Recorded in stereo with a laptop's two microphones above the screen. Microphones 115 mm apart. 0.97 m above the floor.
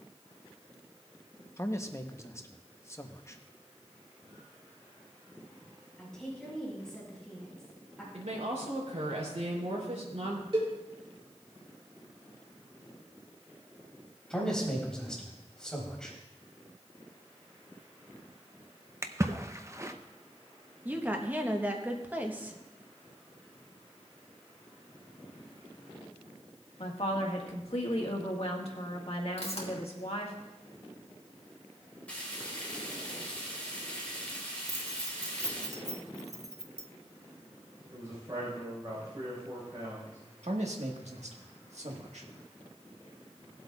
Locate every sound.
1.6 s a man speaking: 25° left (ahead or behind), 0.8 m
6.0 s a woman speaking: 5° left (ahead or behind), 6 m
8.1 s a woman speaking: 70° right (ahead or behind), 3.5 m
10.5 s a cowbell: 50° right (ahead or behind), 2.5 m
14.3 s a man speaking: 5° left (ahead or behind), 3.5 m
19.0 s a splash: 25° right (ahead or behind), 0.6 m
20.9 s a woman speaking: 15° right (ahead or behind), 1.0 m
26.8 s a woman speaking: 60° left (ahead or behind), 1.7 m
29.4 s a pop: 65° left (ahead or behind), 3 m
32.1 s frying: 10° left (ahead or behind), 4 m
34.7 s keys jangling: 80° right, 0.8 m
37.9 s a man speaking: 30° right (ahead or behind), 4 m
40.4 s a man speaking: 75° right (ahead or behind), 1.5 m